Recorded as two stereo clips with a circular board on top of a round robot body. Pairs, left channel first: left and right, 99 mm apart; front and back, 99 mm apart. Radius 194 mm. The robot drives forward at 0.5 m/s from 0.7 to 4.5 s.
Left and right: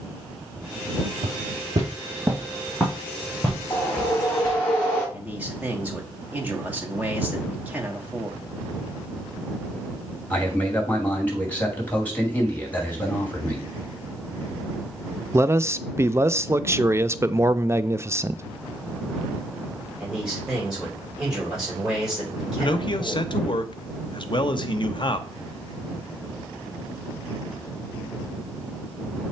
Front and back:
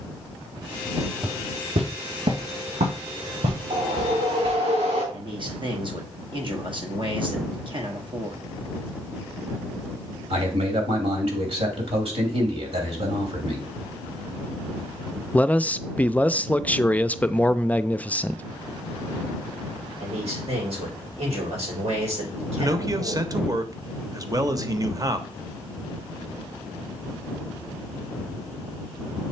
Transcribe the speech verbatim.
And these things would injure us in ways that we cannot afford. I have made up my mind to accept a post in India that has been offered me. Let us be less luxurious but more magnificent. And these things would injure us in ways that we cannot Pinocchio afford. Set to work as well as he knew how.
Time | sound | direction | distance
1.2 | footsteps | 125° right | 1.9 m
3.7 | a whoosh | 155° left | 2.5 m
5.1 | a man speaking | 165° right | 1.7 m
10.3 | a man speaking | 165° left | 2.5 m
15.3 | a man speaking | 60° right | 0.5 m
20.0 | a man speaking | 175° right | 3.5 m
22.6 | a man speaking | 125° left | 0.8 m